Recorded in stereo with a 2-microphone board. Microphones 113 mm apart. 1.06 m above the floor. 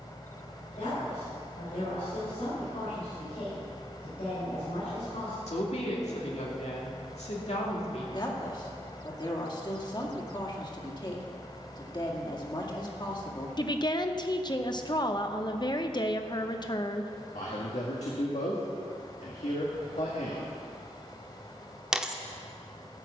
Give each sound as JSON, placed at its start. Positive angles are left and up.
{"t": 0.8, "sound": "a woman speaking", "side_deg": 75, "distance_m": 5.0}
{"t": 5.5, "sound": "a woman speaking", "side_deg": 75, "distance_m": 2.5}
{"t": 8.1, "sound": "a woman speaking", "side_deg": 40, "distance_m": 2.0}
{"t": 13.6, "sound": "a woman speaking", "side_deg": 40, "distance_m": 0.8}
{"t": 17.4, "sound": "a man speaking", "side_deg": 80, "distance_m": 1.7}
{"t": 21.9, "sound": "a dropped coin", "side_deg": -5, "distance_m": 0.7}